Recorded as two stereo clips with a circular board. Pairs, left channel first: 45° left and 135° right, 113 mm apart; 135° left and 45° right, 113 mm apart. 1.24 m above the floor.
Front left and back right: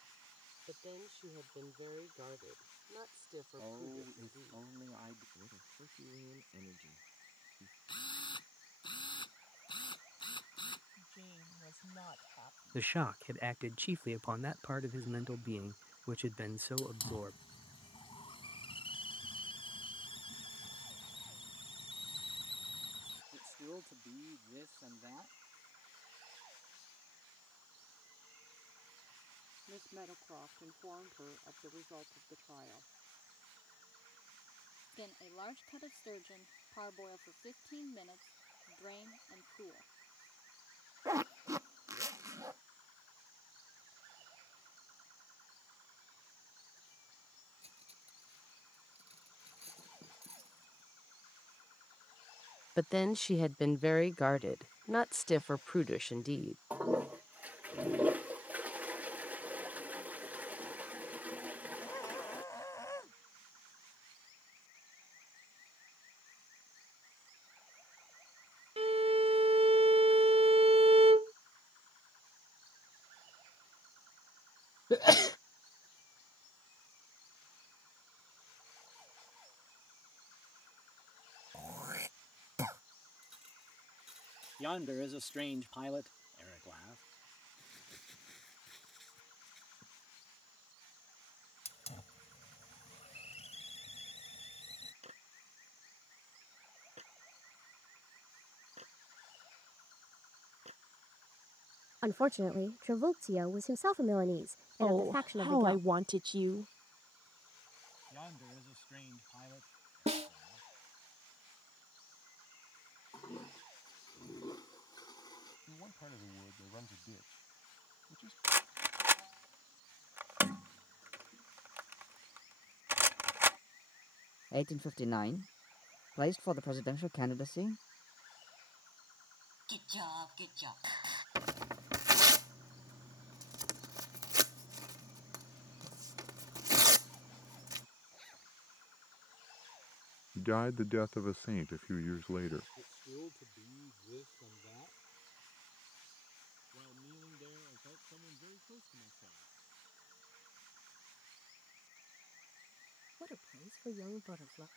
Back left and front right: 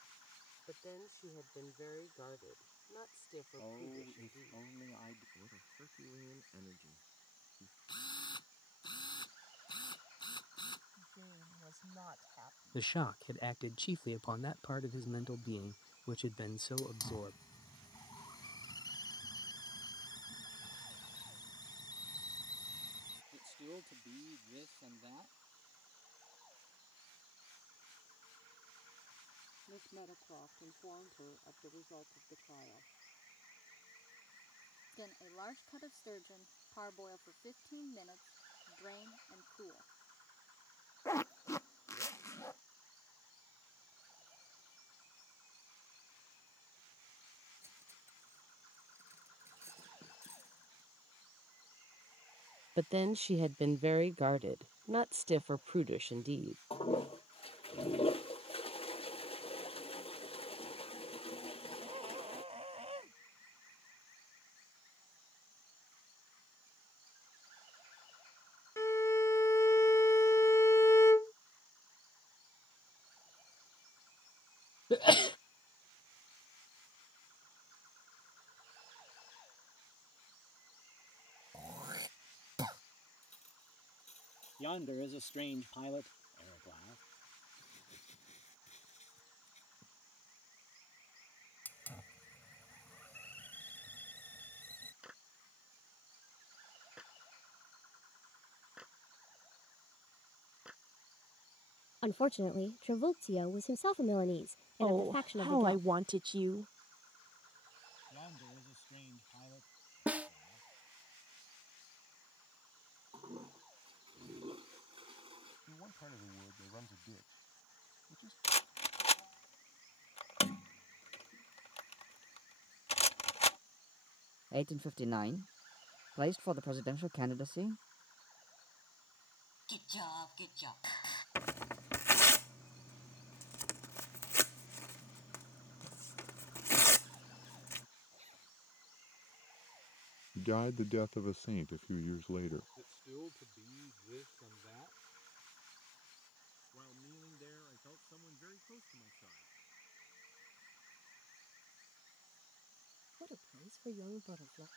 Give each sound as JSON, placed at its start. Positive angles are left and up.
{"t": 0.7, "sound": "a woman speaking", "azimuth_deg": -155}
{"t": 3.6, "sound": "a man speaking", "azimuth_deg": 175}
{"t": 5.3, "sound": "a man speaking", "azimuth_deg": -110}
{"t": 7.9, "sound": "a drill", "azimuth_deg": 90}
{"t": 11.0, "sound": "a woman speaking", "azimuth_deg": 15}
{"t": 12.7, "sound": "a man speaking", "azimuth_deg": 160}
{"t": 16.8, "sound": "a hiss", "azimuth_deg": 80}
{"t": 23.3, "sound": "a man speaking", "azimuth_deg": -70}
{"t": 29.7, "sound": "a woman speaking", "azimuth_deg": 150}
{"t": 34.9, "sound": "a woman speaking", "azimuth_deg": 80}
{"t": 41.0, "sound": "a zipper", "azimuth_deg": 180}
{"t": 47.6, "sound": "cutlery clinking", "azimuth_deg": -110}
{"t": 52.8, "sound": "a woman speaking", "azimuth_deg": -40}
{"t": 56.7, "sound": "a toilet flushing", "azimuth_deg": 150}
{"t": 61.8, "sound": "a scream", "azimuth_deg": -20}
{"t": 68.8, "sound": "a violin", "azimuth_deg": -160}
{"t": 74.9, "sound": "a sneeze", "azimuth_deg": 95}
{"t": 81.5, "sound": "throat clearing", "azimuth_deg": -80}
{"t": 83.2, "sound": "a clink", "azimuth_deg": 140}
{"t": 84.6, "sound": "a man speaking", "azimuth_deg": 135}
{"t": 87.6, "sound": "crumpling", "azimuth_deg": 135}
{"t": 91.7, "sound": "a hiss", "azimuth_deg": 60}
{"t": 95.0, "sound": "a clap", "azimuth_deg": -125}
{"t": 102.0, "sound": "a woman speaking", "azimuth_deg": 160}
{"t": 104.8, "sound": "a woman speaking", "azimuth_deg": -90}
{"t": 108.1, "sound": "a man speaking", "azimuth_deg": 125}
{"t": 110.1, "sound": "a snare drum", "azimuth_deg": -120}
{"t": 113.1, "sound": "a toilet flushing", "azimuth_deg": -10}
{"t": 115.7, "sound": "a man speaking", "azimuth_deg": 85}
{"t": 118.4, "sound": "a rattle", "azimuth_deg": 155}
{"t": 124.5, "sound": "a man speaking", "azimuth_deg": 0}
{"t": 129.7, "sound": "singing", "azimuth_deg": 180}
{"t": 131.3, "sound": "tearing paper", "azimuth_deg": -170}
{"t": 138.1, "sound": "a zipper", "azimuth_deg": -40}
{"t": 140.3, "sound": "a man speaking", "azimuth_deg": 120}
{"t": 142.8, "sound": "a man speaking", "azimuth_deg": 40}
{"t": 146.7, "sound": "a man speaking", "azimuth_deg": -155}
{"t": 153.2, "sound": "a woman speaking", "azimuth_deg": -60}